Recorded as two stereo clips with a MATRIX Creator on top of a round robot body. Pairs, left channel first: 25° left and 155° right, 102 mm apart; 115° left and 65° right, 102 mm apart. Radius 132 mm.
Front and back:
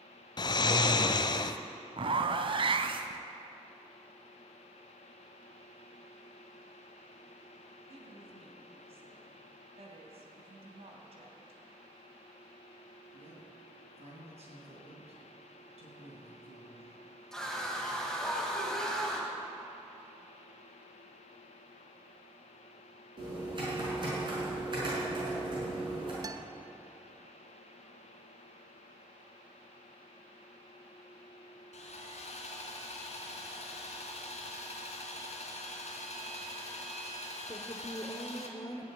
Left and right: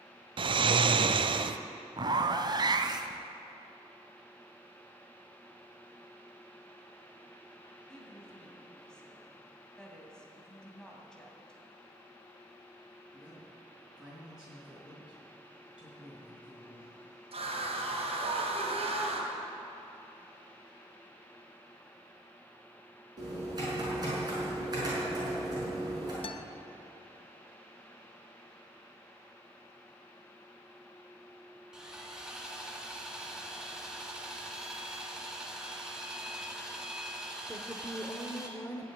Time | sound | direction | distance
0.4 | snoring | 25° right | 0.5 m
2.0 | a zipper | 120° right | 0.8 m
7.9 | a woman speaking | 165° right | 3 m
13.1 | a man speaking | 150° right | 6 m
17.3 | a scream | 60° right | 2.5 m
23.2 | typing on a keyboard | 115° right | 5.5 m
26.2 | a guitar | 150° left | 0.5 m
31.7 | sawing | 15° left | 1.5 m
37.5 | a woman speaking | 50° left | 1.2 m